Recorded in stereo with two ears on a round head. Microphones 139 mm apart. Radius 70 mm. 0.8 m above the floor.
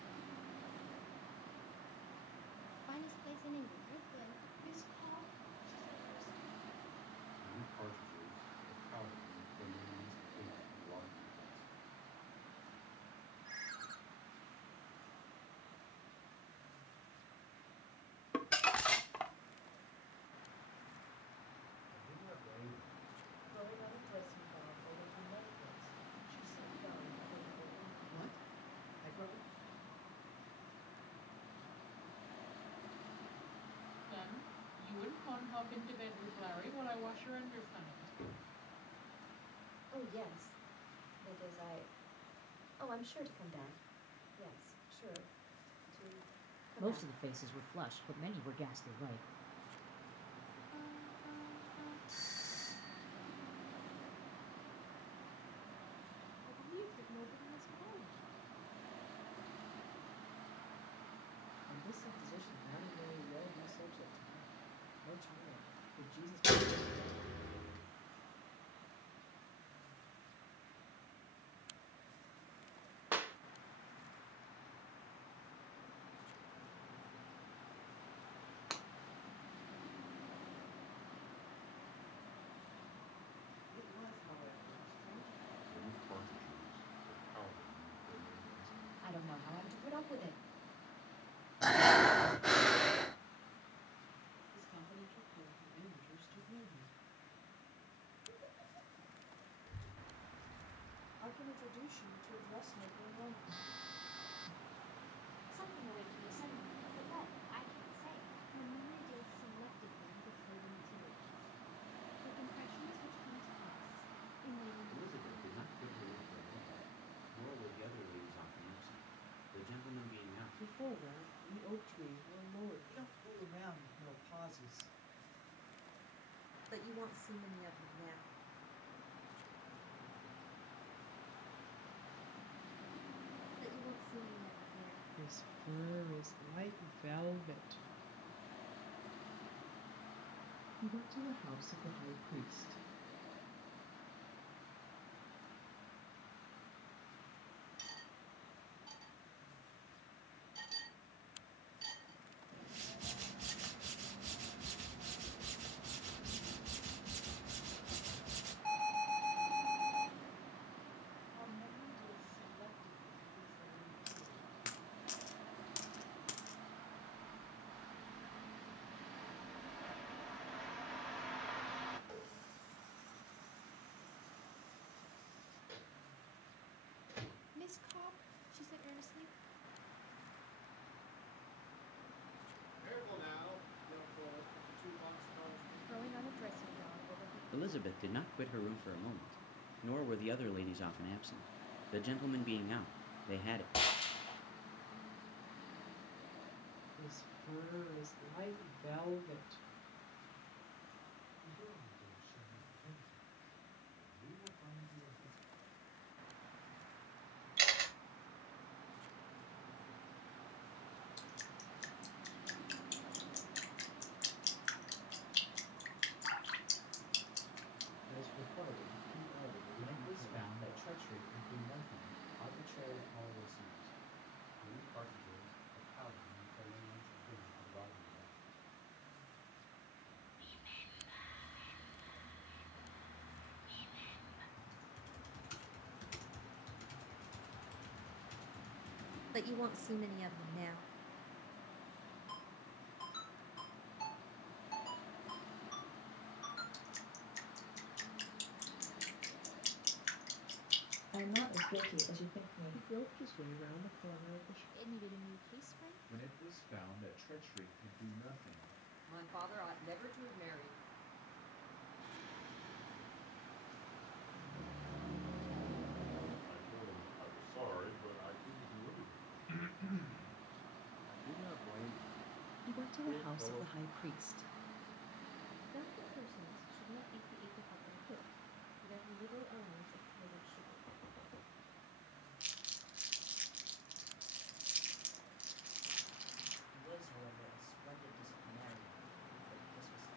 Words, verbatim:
Finest place in England. Brooklyn. It's called Caesar's. Many cartridges of powder with balloons, tape, and water bottles. Growing out of Tyson Bob over the Netflix, she sat down before the door. What? I cried. Then, you and Con hop into bed with Larry while I wash your underfunny. Oh, yes. That is, I... Oh, I'm sure to come down. Yes, sure. To come Most down. Of the faces were flushed, but many were ghastly white. I believe that nobody is home. On this supposition, the matter may well be subject to doubt. Much more, if Jesus be It was, however, a strange occurrence. Many cartridges of powder used for Marianne's tape. I don't know how I'm to put up with it. His confidential clerk and manager stood near him. I can introduce you to a dressmaker in London. Something awakened me suddenly, but what? I can't say. Our memory deals selectively with later materials. With impressions which come to us in later moments. Elizabeth did not quit her room for a moment, nor were the other ladies often absent. The gentlemen being out. Before that, we oak trees were moored. You don't fool around with no pauses. But you won't see many of them now. But you won't see many of them now. His fur is like velvet. He went to the house of the high priest. Our memory deals selectively with its later material. Miss Copp, she said earnestly. Careful now, yelled Ford as the two boxcars came. Throwing on a dressing gown over her. Elizabeth did not quit her room for a moment, nor were the other ladies often absent. The gentlemen being out, they had it. His fur is like velvet. If your uncle shall not repent, then we will find you a husband. As for fighting, keep out of it. When it was found that treachery could do nothing, arbitrary power was used. Many cartridges of powder used by Marianne's tape and wadding device. But you won't see many of them now. I'm not as guilty as you think me. He groped his way around the corner of the sh- It needed a new case spring? When it was found that treachery could do nothing. My father ought never to have married. I told him I was sorry, but I couldn't do anything for him. I did not blame him. He went to the Poor house fellow. Of the high priest. Delicate persons should not eat the apricot uncooked. It has liberal elements of powdered sugar. He was, however, a splendid disciplinarian, but this was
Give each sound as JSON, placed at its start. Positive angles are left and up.
{"t": 2.6, "sound": "a woman speaking", "side_deg": 15, "distance_m": 0.6}
{"t": 4.6, "sound": "a woman speaking", "side_deg": 70, "distance_m": 3.0}
{"t": 7.4, "sound": "a man speaking", "side_deg": -15, "distance_m": 2.0}
{"t": 13.4, "sound": "a ringtone", "side_deg": -25, "distance_m": 0.9}
{"t": 18.3, "sound": "crumpling", "side_deg": 5, "distance_m": 0.6}
{"t": 21.9, "sound": "a man speaking", "side_deg": 5, "distance_m": 5.0}
{"t": 23.5, "sound": "a woman speaking", "side_deg": 45, "distance_m": 4.5}
{"t": 28.1, "sound": "a man speaking", "side_deg": 25, "distance_m": 3.0}
{"t": 34.1, "sound": "a woman speaking", "side_deg": 0, "distance_m": 3.5}
{"t": 38.2, "sound": "a cupboard door", "side_deg": 65, "distance_m": 1.3}
{"t": 39.9, "sound": "a woman speaking", "side_deg": 0, "distance_m": 4.0}
{"t": 46.8, "sound": "a man speaking", "side_deg": -15, "distance_m": 0.6}
{"t": 50.7, "sound": "a piano", "side_deg": 20, "distance_m": 0.8}
{"t": 52.1, "sound": "a doorbell", "side_deg": 20, "distance_m": 1.0}
{"t": 56.5, "sound": "a woman speaking", "side_deg": 20, "distance_m": 0.8}
{"t": 61.7, "sound": "a man speaking", "side_deg": 45, "distance_m": 1.5}
{"t": 66.4, "sound": "a door slam", "side_deg": 70, "distance_m": 2.0}
{"t": 73.1, "sound": "a clap", "side_deg": -10, "distance_m": 0.6}
{"t": 78.7, "sound": "breaking glass", "side_deg": 0, "distance_m": 1.2}
{"t": 83.7, "sound": "a woman speaking", "side_deg": 35, "distance_m": 1.4}
{"t": 85.7, "sound": "a man speaking", "side_deg": 5, "distance_m": 1.3}
{"t": 89.0, "sound": "a woman speaking", "side_deg": 0, "distance_m": 4.5}
{"t": 91.6, "sound": "breathing", "side_deg": 5, "distance_m": 0.5}
{"t": 94.5, "sound": "a woman speaking", "side_deg": 45, "distance_m": 4.5}
{"t": 98.3, "sound": "a giggle", "side_deg": 25, "distance_m": 3.5}
{"t": 99.7, "sound": "a child speaking", "side_deg": 75, "distance_m": 0.9}
{"t": 101.2, "sound": "a woman speaking", "side_deg": 20, "distance_m": 5.0}
{"t": 103.5, "sound": "a phone buzzing", "side_deg": -5, "distance_m": 0.5}
{"t": 105.5, "sound": "a woman speaking", "side_deg": 10, "distance_m": 5.0}
{"t": 108.5, "sound": "a woman speaking", "side_deg": 45, "distance_m": 0.9}
{"t": 114.9, "sound": "a man speaking", "side_deg": 20, "distance_m": 2.5}
{"t": 120.6, "sound": "a woman speaking", "side_deg": 5, "distance_m": 1.4}
{"t": 122.9, "sound": "a man speaking", "side_deg": 0, "distance_m": 4.5}
{"t": 126.7, "sound": "a woman speaking", "side_deg": -15, "distance_m": 1.0}
{"t": 133.6, "sound": "a woman speaking", "side_deg": 25, "distance_m": 5.0}
{"t": 135.2, "sound": "a woman speaking", "side_deg": -50, "distance_m": 0.8}
{"t": 140.8, "sound": "a woman speaking", "side_deg": -30, "distance_m": 1.1}
{"t": 147.8, "sound": "cutlery clinking", "side_deg": -25, "distance_m": 1.7}
{"t": 152.5, "sound": "a whoosh", "side_deg": -45, "distance_m": 1.1}
{"t": 158.7, "sound": "an alarm", "side_deg": 5, "distance_m": 3.5}
{"t": 161.3, "sound": "a woman speaking", "side_deg": 5, "distance_m": 5.0}
{"t": 164.1, "sound": "a dropped coin", "side_deg": 50, "distance_m": 0.6}
{"t": 166.9, "sound": "a bird", "side_deg": 0, "distance_m": 1.7}
{"t": 172.1, "sound": "a running tap", "side_deg": -10, "distance_m": 3.5}
{"t": 175.7, "sound": "a microwave", "side_deg": -15, "distance_m": 2.0}
{"t": 177.6, "sound": "a woman speaking", "side_deg": -40, "distance_m": 0.7}
{"t": 182.8, "sound": "a man speaking", "side_deg": 65, "distance_m": 2.5}
{"t": 185.9, "sound": "a woman speaking", "side_deg": 5, "distance_m": 0.6}
{"t": 187.5, "sound": "a man speaking", "side_deg": 55, "distance_m": 0.7}
{"t": 193.7, "sound": "a gunshot", "side_deg": 30, "distance_m": 0.8}
{"t": 197.0, "sound": "a woman speaking", "side_deg": 25, "distance_m": 3.5}
{"t": 201.4, "sound": "a man speaking", "side_deg": 10, "distance_m": 2.5}
{"t": 207.6, "sound": "a camera shutter", "side_deg": -60, "distance_m": 1.4}
{"t": 211.2, "sound": "dripping", "side_deg": 75, "distance_m": 1.6}
{"t": 218.1, "sound": "a man speaking", "side_deg": 35, "distance_m": 3.5}
{"t": 219.8, "sound": "a man speaking", "side_deg": 10, "distance_m": 4.0}
{"t": 224.6, "sound": "a man speaking", "side_deg": 10, "distance_m": 3.5}
{"t": 230.0, "sound": "whispering", "side_deg": 10, "distance_m": 1.2}
{"t": 234.6, "sound": "typing on a keyboard", "side_deg": 50, "distance_m": 1.9}
{"t": 239.3, "sound": "a woman speaking", "side_deg": -45, "distance_m": 0.7}
{"t": 242.3, "sound": "a ringtone", "side_deg": 25, "distance_m": 5.0}
{"t": 246.7, "sound": "dripping", "side_deg": 45, "distance_m": 1.6}
{"t": 251.1, "sound": "a woman speaking", "side_deg": 50, "distance_m": 1.8}
{"t": 252.7, "sound": "a woman speaking", "side_deg": 50, "distance_m": 1.0}
{"t": 254.7, "sound": "a woman speaking", "side_deg": 20, "distance_m": 0.5}
{"t": 256.1, "sound": "a man speaking", "side_deg": 55, "distance_m": 1.7}
{"t": 259.1, "sound": "a woman speaking", "side_deg": -15, "distance_m": 1.6}
{"t": 262.0, "sound": "singing", "side_deg": -45, "distance_m": 2.0}
{"t": 266.5, "sound": "a man speaking", "side_deg": 15, "distance_m": 4.5}
{"t": 269.5, "sound": "breathing", "side_deg": 45, "distance_m": 4.5}
{"t": 271.1, "sound": "a man speaking", "side_deg": 0, "distance_m": 0.7}
{"t": 272.7, "sound": "a woman speaking", "side_deg": -5, "distance_m": 0.9}
{"t": 275.7, "sound": "a woman speaking", "side_deg": -35, "distance_m": 1.2}
{"t": 280.9, "sound": "knocking", "side_deg": 25, "distance_m": 3.5}
{"t": 282.4, "sound": "crumpling", "side_deg": -10, "distance_m": 0.7}
{"t": 286.7, "sound": "a man speaking", "side_deg": 5, "distance_m": 3.0}